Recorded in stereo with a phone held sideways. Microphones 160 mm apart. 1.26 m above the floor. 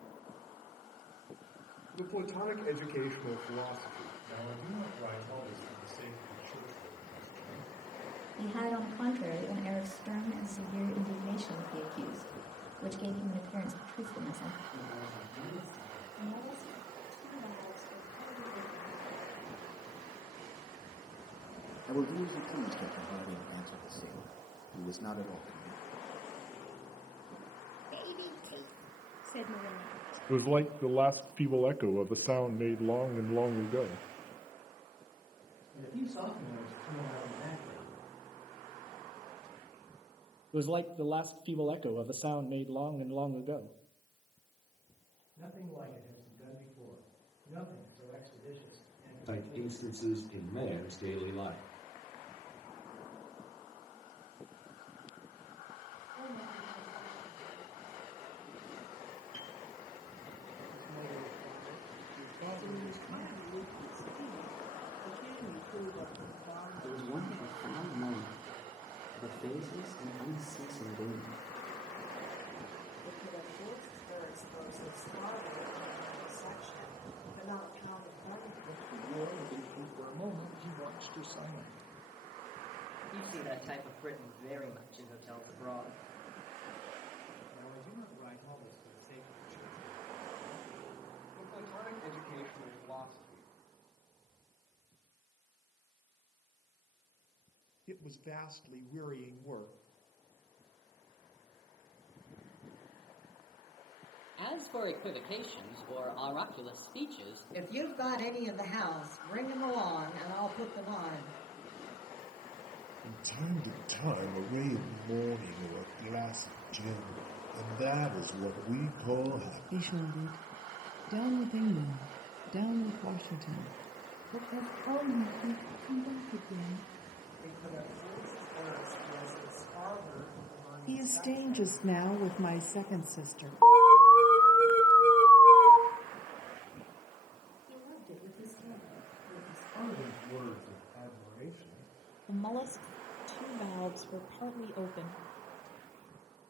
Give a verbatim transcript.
The Platonic educational philosophy. Now, I do not write all this for the sake of the church. He had, on the contrary, an air of stern and severe indignation with the accused, which gave him an appearance of truthfulness. I will use the keys that the guardian answered the same. He was not at all convinced. Baby teeth, said Marilla. It was like the last feeble echo of a sound made long and long ago. And a few sophomores coming out of the background. It was like the last feeble echo of a sound made long and long ago. Nothing like it has been done before. Nothing so expeditious. Like instances in man's daily life. There was one profound moment, the phases and unceasing gloom. It could have forced their explosive started in the section, but not counted perfectly. For a moment, he watched her silent. You see that type of Britain very much in hotels abroad. Now, I do not write all this for the sake of the church. The Platonic educational philosophy. It was vastly wearying work. As for equivocations or oraculous speeches, if you've got any in the house, bring them along and I'll put them on. From time to time, a ray of morning or a glass of gin, and that is what we call happy. He shouted, "Down with England, down with Washington." But as Parliament has come back again, he is staying just now with my second sister. He loved it with his head. With his ardent words of admiration. The mollusk's two valves were partly open.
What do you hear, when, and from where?
1.9 s a man speaking: 70° left (ahead or behind), 1.9 m
4.2 s a man speaking: 70° right (ahead or behind), 3 m
8.4 s a woman speaking: 5° right (ahead or behind), 1.8 m
14.7 s a man speaking: 15° right (ahead or behind), 9.5 m
16.2 s a woman speaking: 80° right, 2.5 m
21.9 s a man speaking: 25° left (ahead or behind), 1.3 m
27.9 s a woman speaking: 50° left (ahead or behind), 1.2 m
30.3 s a man speaking: 10° right (ahead or behind), 0.5 m
35.7 s a man speaking: 25° right (ahead or behind), 8 m
40.5 s a man speaking: 35° right (ahead or behind), 0.7 m
45.4 s a man speaking: 15° right (ahead or behind), 5 m
49.3 s a man speaking: 40° left (ahead or behind), 2.5 m
56.1 s a woman speaking: 80° right, 4 m
59.3 s a piano: 60° left (ahead or behind), 5 m
60.7 s a man speaking: 75° right (ahead or behind), 1.3 m
62.6 s a woman speaking: 45° left (ahead or behind), 1.8 m
66.8 s a man speaking: 5° left (ahead or behind), 1.6 m
73.0 s a woman speaking: 50° left (ahead or behind), 5.5 m
78.7 s a man speaking: 45° right (ahead or behind), 1.3 m
80.0 s a man speaking: 35° right (ahead or behind), 1.5 m
83.1 s a man speaking: 10° right (ahead or behind), 1.8 m
87.5 s a man speaking: 70° left (ahead or behind), 3 m
91.3 s a man speaking: 5° left (ahead or behind), 3.5 m
97.9 s a man speaking: 60° left (ahead or behind), 0.9 m
104.4 s a man speaking: 35° left (ahead or behind), 1.3 m
107.5 s a woman speaking: 85° left, 1.9 m
113.0 s a man speaking: 55° right (ahead or behind), 0.9 m
119.7 s a woman speaking: 60° right (ahead or behind), 0.5 m
124.5 s a woman speaking: 75° right (ahead or behind), 1.0 m
127.4 s a woman speaking: 15° right (ahead or behind), 4 m
130.9 s a woman speaking: 55° left (ahead or behind), 0.8 m
133.6 s an alarm: 15° left (ahead or behind), 1.0 m
137.7 s a woman speaking: 70° right (ahead or behind), 3 m
139.7 s a man speaking: 20° left (ahead or behind), 6 m
142.3 s a woman speaking: 40° left (ahead or behind), 0.6 m